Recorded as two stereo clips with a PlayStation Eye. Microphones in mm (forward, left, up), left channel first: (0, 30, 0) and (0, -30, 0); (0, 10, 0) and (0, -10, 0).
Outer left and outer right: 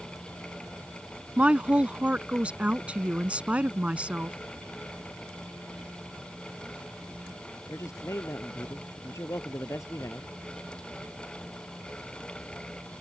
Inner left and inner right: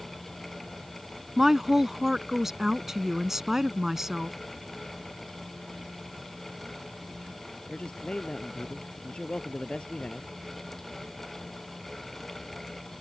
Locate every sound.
1.4 s a woman speaking: 20° right (ahead or behind)
7.7 s a man speaking: 60° left (ahead or behind)